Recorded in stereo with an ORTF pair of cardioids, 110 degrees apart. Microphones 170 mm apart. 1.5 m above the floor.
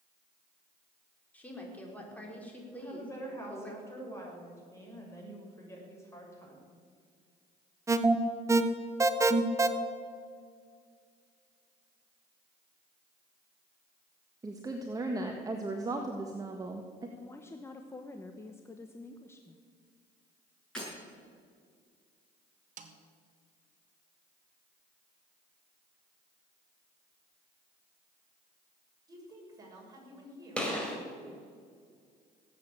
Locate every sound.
1.3 s a woman speaking: 10° left, 5 m
2.7 s a woman speaking: 15° left, 6.5 m
7.9 s an alarm: 15° right, 1.2 m
14.4 s a woman speaking: 20° right, 1.6 m
17.2 s a woman speaking: 15° left, 1.1 m
20.8 s breaking glass: 5° left, 7.5 m
22.8 s a snare drum: 45° right, 2.5 m
29.1 s a woman speaking: 20° right, 7 m
30.6 s a gunshot: 5° left, 4.5 m